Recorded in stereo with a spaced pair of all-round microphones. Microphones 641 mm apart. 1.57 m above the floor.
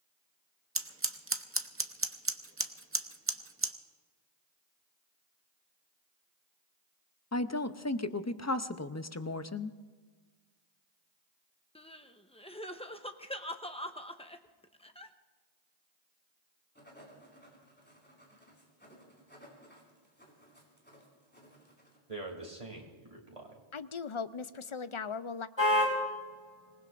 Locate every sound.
0.8 s scissors: 20° right (ahead or behind), 0.7 m
7.3 s a woman speaking: 25° left (ahead or behind), 0.6 m
11.8 s crying: 10° left (ahead or behind), 0.7 m
16.8 s writing: 15° left (ahead or behind), 4 m
22.1 s a man speaking: 75° right (ahead or behind), 3 m
23.7 s a woman speaking: 50° left (ahead or behind), 0.6 m
25.6 s a car horn: 60° left (ahead or behind), 7.5 m